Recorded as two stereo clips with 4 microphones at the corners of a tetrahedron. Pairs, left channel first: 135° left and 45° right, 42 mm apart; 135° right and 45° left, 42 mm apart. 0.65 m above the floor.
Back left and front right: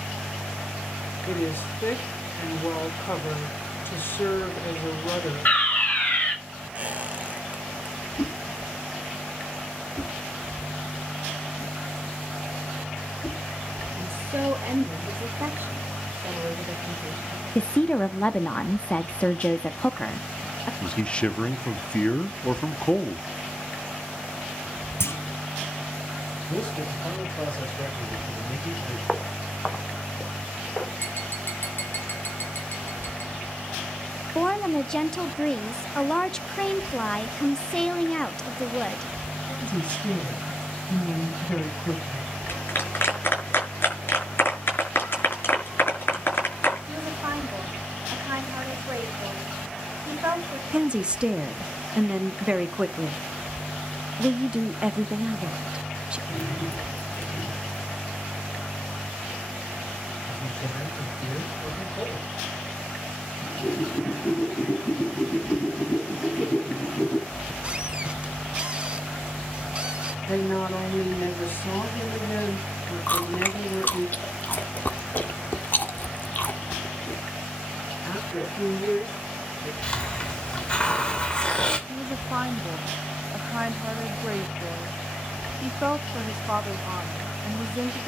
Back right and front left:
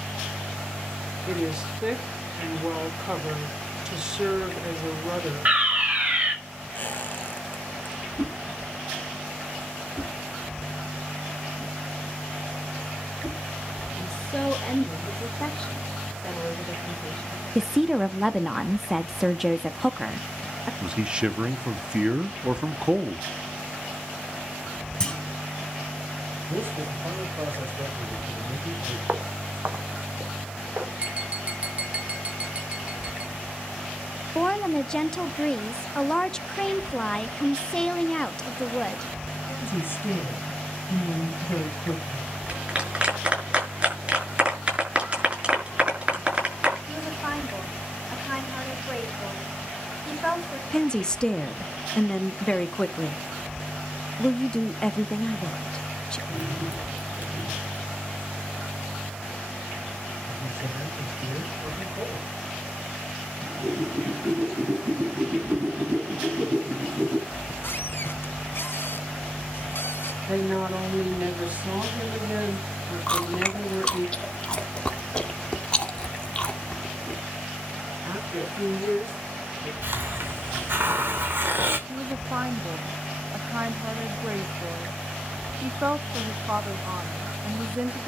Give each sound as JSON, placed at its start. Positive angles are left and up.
{"t": 1.3, "sound": "a woman speaking", "azimuth_deg": 115, "distance_m": 2.5}
{"t": 5.5, "sound": "a fire alarm", "azimuth_deg": 95, "distance_m": 6.0}
{"t": 6.8, "sound": "a squeak", "azimuth_deg": -95, "distance_m": 1.3}
{"t": 8.2, "sound": "a whoosh", "azimuth_deg": 110, "distance_m": 3.5}
{"t": 14.0, "sound": "a woman speaking", "azimuth_deg": -55, "distance_m": 1.9}
{"t": 17.6, "sound": "a woman speaking", "azimuth_deg": 125, "distance_m": 0.8}
{"t": 20.8, "sound": "a man speaking", "azimuth_deg": 95, "distance_m": 0.8}
{"t": 25.0, "sound": "a clunk", "azimuth_deg": 150, "distance_m": 3.5}
{"t": 26.5, "sound": "a man speaking", "azimuth_deg": 75, "distance_m": 4.0}
{"t": 29.1, "sound": "footsteps", "azimuth_deg": 45, "distance_m": 1.6}
{"t": 31.0, "sound": "tapping", "azimuth_deg": 100, "distance_m": 4.5}
{"t": 34.4, "sound": "a woman speaking", "azimuth_deg": 180, "distance_m": 0.6}
{"t": 39.4, "sound": "a woman speaking", "azimuth_deg": -165, "distance_m": 3.0}
{"t": 42.5, "sound": "a clap", "azimuth_deg": 105, "distance_m": 6.5}
{"t": 46.9, "sound": "a woman speaking", "azimuth_deg": -45, "distance_m": 3.5}
{"t": 50.7, "sound": "a woman speaking", "azimuth_deg": -80, "distance_m": 0.8}
{"t": 56.3, "sound": "dripping", "azimuth_deg": 95, "distance_m": 7.0}
{"t": 60.3, "sound": "a man speaking", "azimuth_deg": 70, "distance_m": 8.0}
{"t": 63.4, "sound": "a whoosh", "azimuth_deg": 85, "distance_m": 7.0}
{"t": 67.3, "sound": "a squeak", "azimuth_deg": -110, "distance_m": 1.7}
{"t": 70.2, "sound": "a woman speaking", "azimuth_deg": 95, "distance_m": 4.0}
{"t": 73.1, "sound": "chewing", "azimuth_deg": 165, "distance_m": 1.8}
{"t": 78.0, "sound": "a woman speaking", "azimuth_deg": 75, "distance_m": 6.0}
{"t": 79.8, "sound": "a hiss", "azimuth_deg": 70, "distance_m": 2.5}
{"t": 81.9, "sound": "a woman speaking", "azimuth_deg": 15, "distance_m": 1.2}